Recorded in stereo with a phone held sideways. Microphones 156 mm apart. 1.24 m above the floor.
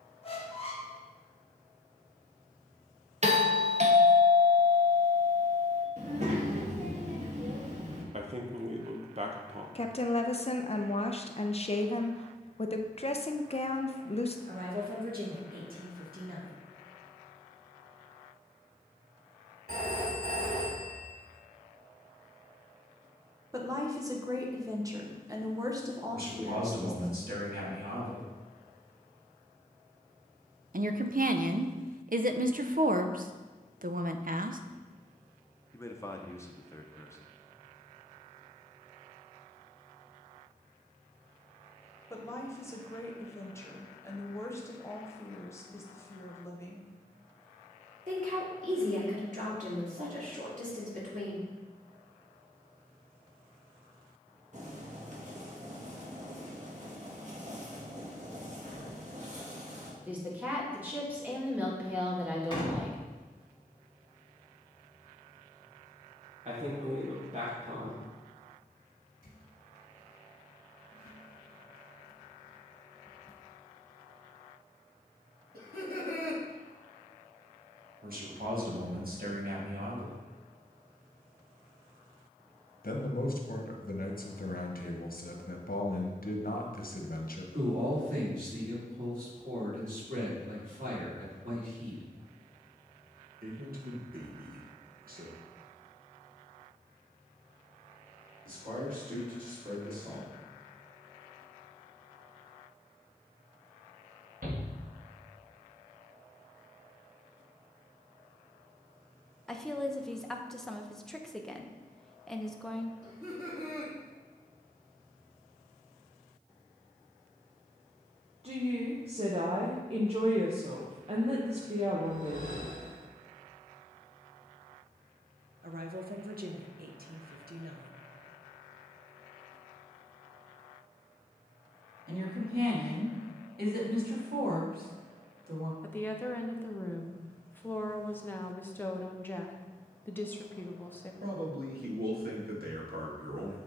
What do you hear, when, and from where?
0.2 s a squeak: 40° left (ahead or behind), 1.1 m
3.2 s a doorbell: 45° right (ahead or behind), 0.8 m
6.0 s a child speaking: 50° right (ahead or behind), 1.5 m
8.1 s a man speaking: 45° right (ahead or behind), 0.7 m
9.8 s a woman speaking: 40° left (ahead or behind), 0.5 m
14.5 s a woman speaking: 70° right (ahead or behind), 1.8 m
19.7 s a phone ringing: 70° right (ahead or behind), 2.5 m
23.5 s a woman speaking: 20° right (ahead or behind), 1.0 m
26.1 s a man speaking: 80° right, 3 m
30.7 s a woman speaking: 65° right (ahead or behind), 0.5 m
35.7 s a man speaking: 20° left (ahead or behind), 0.6 m
42.1 s a woman speaking: 15° left (ahead or behind), 1.0 m
48.1 s a woman speaking: 55° right (ahead or behind), 2.5 m
54.5 s boiling: 50° right (ahead or behind), 1.7 m
60.0 s a woman speaking: 10° right (ahead or behind), 1.7 m
62.5 s a door slam: 25° left (ahead or behind), 1.9 m
66.5 s a man speaking: 50° right (ahead or behind), 1.6 m
69.2 s a squeak: 70° left (ahead or behind), 1.7 m
75.5 s laughter: 70° right (ahead or behind), 3 m
78.0 s a man speaking: 70° right (ahead or behind), 1.5 m
82.8 s a man speaking: 70° left (ahead or behind), 1.0 m
87.5 s a man speaking: 55° right (ahead or behind), 3 m
93.4 s a man speaking: 70° right (ahead or behind), 1.2 m
98.5 s a man speaking: 65° right (ahead or behind), 2.5 m
104.4 s a shout: 60° right (ahead or behind), 1.7 m
109.5 s a woman speaking: centre (ahead or behind), 0.6 m
113.0 s laughter: 10° right (ahead or behind), 2 m
118.4 s a woman speaking: 40° right (ahead or behind), 0.8 m
122.0 s a whoosh: 55° left (ahead or behind), 2 m
125.6 s a woman speaking: 75° right (ahead or behind), 0.7 m
132.1 s a woman speaking: 80° right, 1.9 m
135.8 s a woman speaking: 10° left (ahead or behind), 0.7 m
141.2 s a man speaking: 85° right, 1.5 m